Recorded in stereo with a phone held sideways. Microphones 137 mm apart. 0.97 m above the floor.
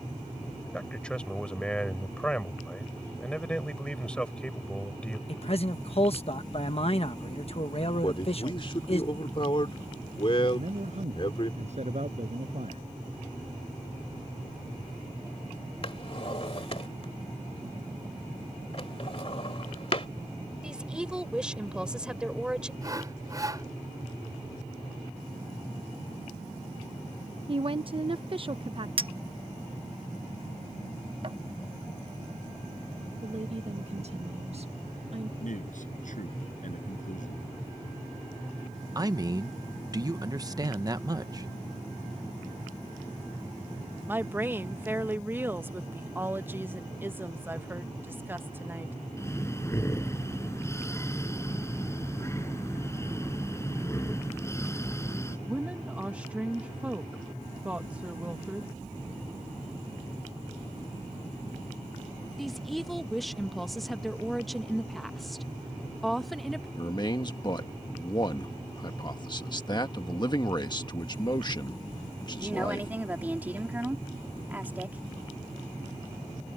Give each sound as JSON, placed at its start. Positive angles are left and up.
{"t": 0.7, "sound": "a man speaking", "side_deg": 10}
{"t": 5.3, "sound": "a man speaking", "side_deg": 45}
{"t": 8.0, "sound": "a man speaking", "side_deg": 40}
{"t": 10.5, "sound": "a man speaking", "side_deg": -55}
{"t": 15.8, "sound": "a drawer", "side_deg": 45}
{"t": 20.6, "sound": "a woman speaking", "side_deg": -5}
{"t": 22.8, "sound": "sawing", "side_deg": -25}
{"t": 27.5, "sound": "a woman speaking", "side_deg": -40}
{"t": 29.0, "sound": "a clink", "side_deg": -40}
{"t": 33.2, "sound": "a woman speaking", "side_deg": -50}
{"t": 35.4, "sound": "a man speaking", "side_deg": 65}
{"t": 39.0, "sound": "a man speaking", "side_deg": -30}
{"t": 44.1, "sound": "a woman speaking", "side_deg": -15}
{"t": 49.2, "sound": "breathing", "side_deg": 20}
{"t": 55.5, "sound": "a woman speaking", "side_deg": -10}
{"t": 62.4, "sound": "a woman speaking", "side_deg": 0}
{"t": 66.8, "sound": "a man speaking", "side_deg": 30}
{"t": 72.4, "sound": "a woman speaking", "side_deg": -10}